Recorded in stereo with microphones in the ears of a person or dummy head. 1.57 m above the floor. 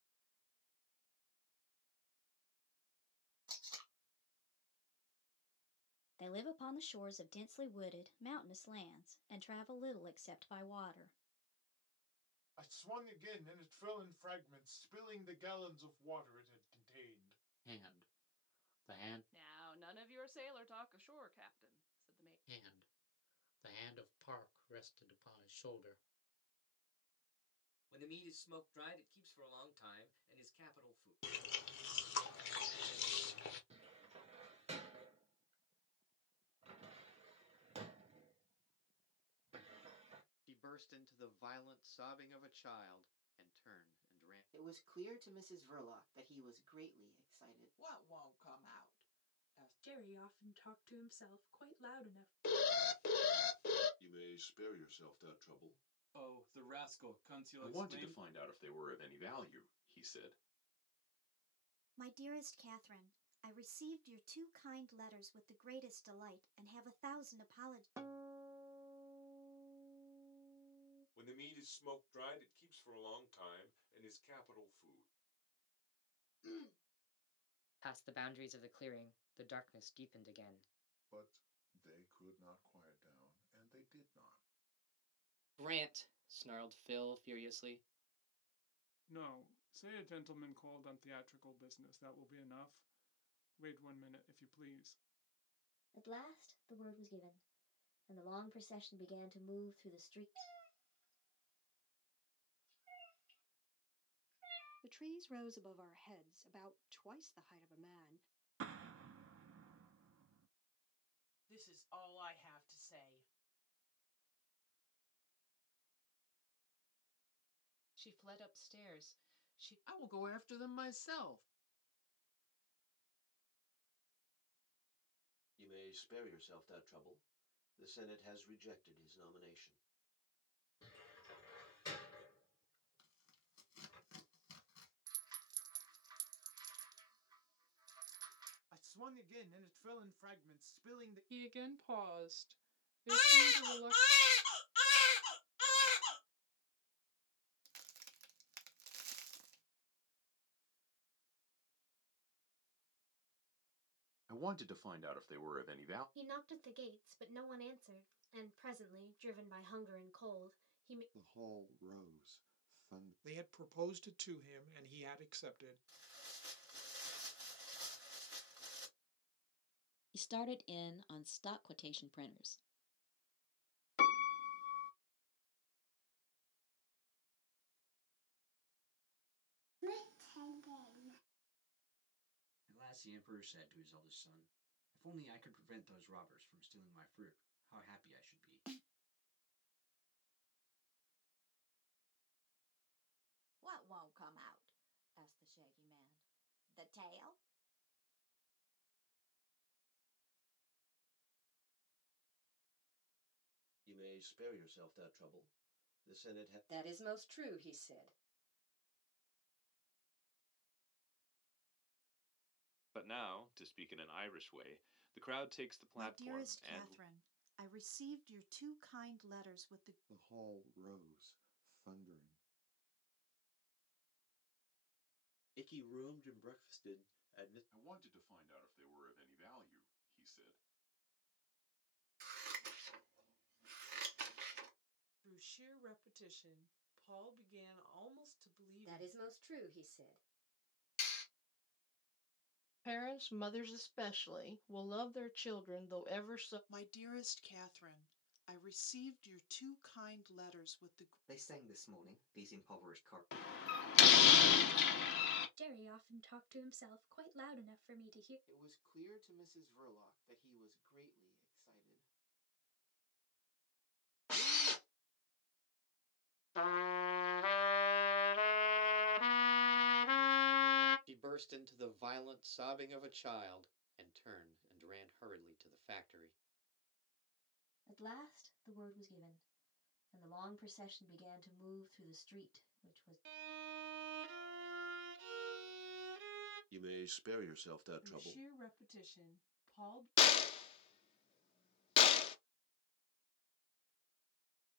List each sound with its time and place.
3.5 s tape being pulled: 25° right (ahead or behind), 0.8 m
6.2 s a woman speaking: 30° left (ahead or behind), 0.6 m
12.6 s a man speaking: 25° right (ahead or behind), 2.0 m
17.6 s a man speaking: 10° left (ahead or behind), 0.9 m
19.3 s a woman speaking: 10° right (ahead or behind), 0.7 m
22.5 s a man speaking: 75° left (ahead or behind), 1.0 m
27.9 s a man speaking: 80° left, 1.8 m
31.2 s chewing: 80° left, 0.9 m
33.7 s a cupboard door: 40° right (ahead or behind), 0.6 m
40.5 s a man speaking: 65° left (ahead or behind), 0.7 m
44.5 s a man speaking: 30° right (ahead or behind), 1.5 m
47.8 s a woman speaking: 35° left (ahead or behind), 1.4 m
49.8 s a woman speaking: 75° left (ahead or behind), 2.0 m
52.4 s an alarm: 65° left (ahead or behind), 0.9 m
54.0 s a man speaking: 65° left (ahead or behind), 1.5 m
56.1 s a man speaking: 55° right (ahead or behind), 2 m
57.6 s a man speaking: 30° left (ahead or behind), 1.2 m
62.0 s a woman speaking: 50° right (ahead or behind), 0.8 m
68.0 s a guitar: 20° right (ahead or behind), 0.5 m
71.2 s a man speaking: 50° left (ahead or behind), 1.7 m
76.4 s throat clearing: 70° left (ahead or behind), 1.9 m
77.8 s a man speaking: 75° left (ahead or behind), 0.6 m
81.1 s a man speaking: 20° right (ahead or behind), 1.5 m
85.6 s a man speaking: 35° right (ahead or behind), 0.7 m
89.1 s a woman speaking: 65° left (ahead or behind), 0.7 m
95.9 s a woman speaking: 25° left (ahead or behind), 1.4 m
100.3 s a cat meowing: 50° right (ahead or behind), 2.5 m
104.8 s a woman speaking: 5° left (ahead or behind), 0.7 m
108.6 s an explosion: 75° right (ahead or behind), 0.5 m
111.5 s a woman speaking: 10° left (ahead or behind), 2.5 m
118.0 s a woman speaking: 10° left (ahead or behind), 0.9 m
119.9 s a woman speaking: 80° left, 0.7 m
125.6 s a man speaking: 15° left (ahead or behind), 2 m
130.8 s a cupboard door: 15° left (ahead or behind), 2.5 m
133.0 s tearing paper: 85° left, 1.4 m
135.1 s a rattle: 15° right (ahead or behind), 0.7 m
138.7 s a man speaking: 70° right (ahead or behind), 0.7 m
141.3 s a woman speaking: 60° right (ahead or behind), 0.6 m
143.1 s a baby crying: 35° left (ahead or behind), 0.9 m
147.7 s a crack: 55° right (ahead or behind), 0.5 m
154.3 s a man speaking: 25° right (ahead or behind), 0.5 m
156.2 s a woman speaking: 70° right (ahead or behind), 0.8 m
161.1 s a man speaking: 75° right (ahead or behind), 0.6 m
163.2 s a man speaking: 60° right (ahead or behind), 0.7 m
165.9 s tearing paper: 20° right (ahead or behind), 2 m
170.1 s a woman speaking: 40° left (ahead or behind), 0.5 m
174.0 s a piano: 60° left (ahead or behind), 0.6 m
179.8 s a child speaking: 60° right (ahead or behind), 0.7 m
182.7 s a man speaking: 70° right (ahead or behind), 1.3 m
188.7 s a snare drum: 10° right (ahead or behind), 0.8 m
193.6 s a woman speaking: 30° right (ahead or behind), 0.7 m
203.9 s a man speaking: 50° right (ahead or behind), 1.5 m
206.7 s a woman speaking: 35° right (ahead or behind), 1.5 m
212.9 s a man speaking: 5° left (ahead or behind), 0.6 m
216.0 s a woman speaking: 70° right (ahead or behind), 0.6 m
220.1 s a man speaking: 55° right (ahead or behind), 0.6 m
225.6 s a man speaking: 60° left (ahead or behind), 1.0 m
227.7 s a man speaking: centre (ahead or behind), 2.5 m
232.2 s scissors: 55° right (ahead or behind), 0.7 m
235.2 s a woman speaking: 75° right (ahead or behind), 1.0 m
238.8 s a woman speaking: 65° right (ahead or behind), 1.0 m
241.0 s a clap: 60° left (ahead or behind), 1.8 m
242.8 s a woman speaking: 10° left (ahead or behind), 0.7 m
246.7 s a woman speaking: 80° left, 0.8 m
251.3 s a man speaking: 5° right (ahead or behind), 1.7 m
253.3 s a door slam: 65° left (ahead or behind), 0.8 m
255.6 s a woman speaking: 60° right (ahead or behind), 0.8 m
258.5 s a man speaking: 25° left (ahead or behind), 1.8 m
264.3 s a drill: 5° left (ahead or behind), 2.0 m
266.6 s a trumpet: 40° left (ahead or behind), 0.5 m
271.1 s a man speaking: 25° right (ahead or behind), 0.8 m
277.9 s a woman speaking: 15° left (ahead or behind), 2.5 m
283.2 s a violin: 65° right (ahead or behind), 0.6 m
286.7 s a man speaking: 75° right (ahead or behind), 0.6 m
288.0 s a woman speaking: 10° left (ahead or behind), 2.5 m
290.2 s a gunshot: 40° left (ahead or behind), 0.5 m